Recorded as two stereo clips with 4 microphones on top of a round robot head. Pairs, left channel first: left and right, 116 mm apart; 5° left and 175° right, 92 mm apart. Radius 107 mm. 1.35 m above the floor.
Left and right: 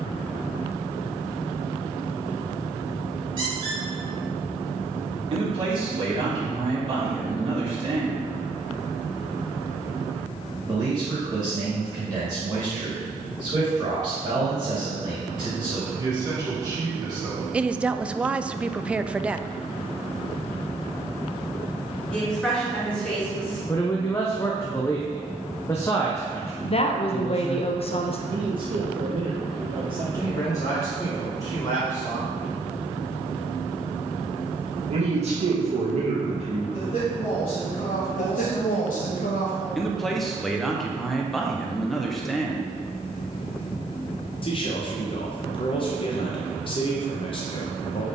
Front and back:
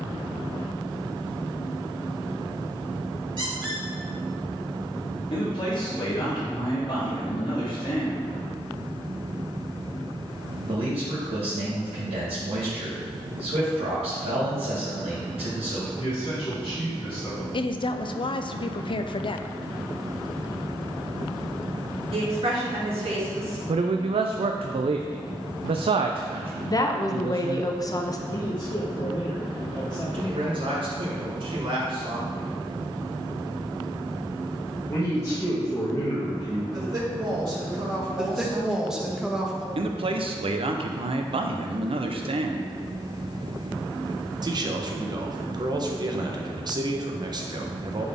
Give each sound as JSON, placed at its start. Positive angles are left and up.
{"t": 3.4, "sound": "a squeak", "azimuth_deg": -140, "distance_m": 1.3}
{"t": 5.3, "sound": "a man speaking", "azimuth_deg": -45, "distance_m": 3.5}
{"t": 10.7, "sound": "a man speaking", "azimuth_deg": -155, "distance_m": 2.0}
{"t": 16.0, "sound": "a man speaking", "azimuth_deg": -35, "distance_m": 3.0}
{"t": 17.5, "sound": "a woman speaking", "azimuth_deg": -10, "distance_m": 0.5}
{"t": 22.1, "sound": "a woman speaking", "azimuth_deg": 175, "distance_m": 3.0}
{"t": 23.7, "sound": "a man speaking", "azimuth_deg": 160, "distance_m": 0.5}
{"t": 26.6, "sound": "a woman speaking", "azimuth_deg": 55, "distance_m": 0.9}
{"t": 28.3, "sound": "a man speaking", "azimuth_deg": -45, "distance_m": 1.0}
{"t": 30.1, "sound": "a man speaking", "azimuth_deg": 155, "distance_m": 3.0}
{"t": 34.9, "sound": "a man speaking", "azimuth_deg": -65, "distance_m": 2.0}
{"t": 36.7, "sound": "a woman speaking", "azimuth_deg": 140, "distance_m": 2.5}
{"t": 38.2, "sound": "a woman speaking", "azimuth_deg": 100, "distance_m": 1.5}
{"t": 39.8, "sound": "a man speaking", "azimuth_deg": 180, "distance_m": 0.9}
{"t": 44.4, "sound": "a man speaking", "azimuth_deg": 140, "distance_m": 1.2}